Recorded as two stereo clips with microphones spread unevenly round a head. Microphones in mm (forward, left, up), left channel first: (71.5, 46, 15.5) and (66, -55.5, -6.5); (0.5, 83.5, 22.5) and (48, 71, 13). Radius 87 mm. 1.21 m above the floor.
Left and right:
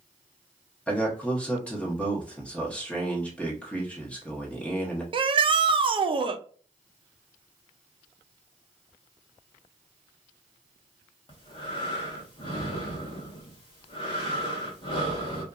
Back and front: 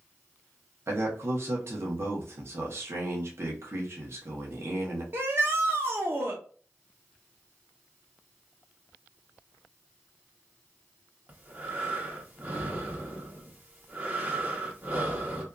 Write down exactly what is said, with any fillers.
I got close up to them both and saw strange big creatures going in and out. No!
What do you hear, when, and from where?
0.9 s a man speaking: straight ahead, 1.0 m
5.1 s a shout: 65° right, 0.5 m
11.3 s breathing: 40° left, 1.2 m